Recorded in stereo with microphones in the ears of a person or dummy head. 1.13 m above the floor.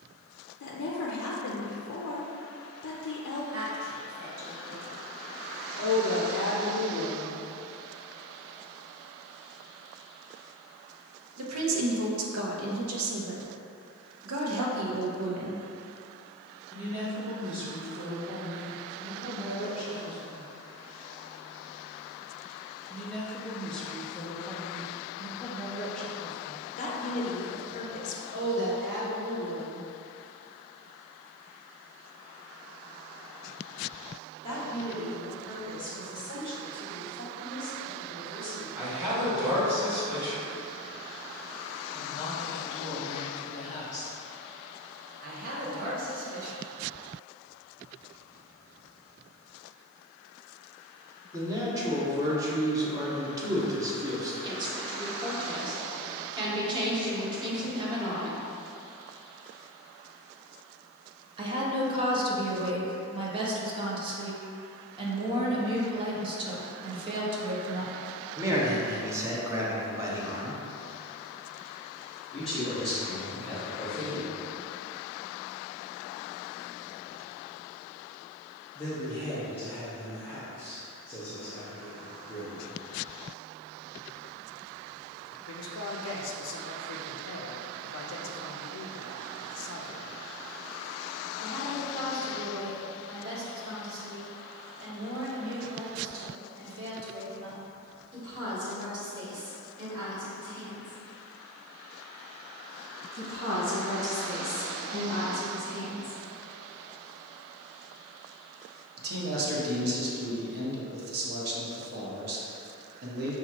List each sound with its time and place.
0.6 s a woman speaking: 80° left, 0.5 m
3.5 s a woman speaking: 70° right (ahead or behind), 1.5 m
5.8 s a woman speaking: 65° left (ahead or behind), 0.8 m
11.4 s a woman speaking: 80° right, 0.7 m
16.7 s a woman speaking: 25° left (ahead or behind), 1.4 m
22.9 s a woman speaking: 5° left (ahead or behind), 0.5 m
26.8 s a woman speaking: 40° left (ahead or behind), 0.6 m
28.3 s a woman speaking: 55° right (ahead or behind), 1.1 m
34.4 s a woman speaking: 25° left (ahead or behind), 1.7 m
38.8 s a man speaking: 5° right (ahead or behind), 1.9 m
41.9 s a woman speaking: 25° left (ahead or behind), 0.9 m
45.2 s a man speaking: 45° right (ahead or behind), 0.8 m
51.3 s a man speaking: 20° right (ahead or behind), 0.9 m
54.4 s a woman speaking: 25° right (ahead or behind), 1.0 m
61.4 s a woman speaking: 25° right (ahead or behind), 0.6 m
68.4 s a man speaking: 15° right (ahead or behind), 0.6 m
72.3 s a man speaking: centre (ahead or behind), 1.7 m
78.8 s a man speaking: 10° left (ahead or behind), 0.7 m
85.5 s a man speaking: 75° left (ahead or behind), 0.6 m
91.4 s a woman speaking: 75° right (ahead or behind), 1.3 m
98.1 s a woman speaking: 25° right (ahead or behind), 1.1 m
103.2 s a woman speaking: 40° left (ahead or behind), 1.8 m
109.0 s a man speaking: 55° right (ahead or behind), 0.9 m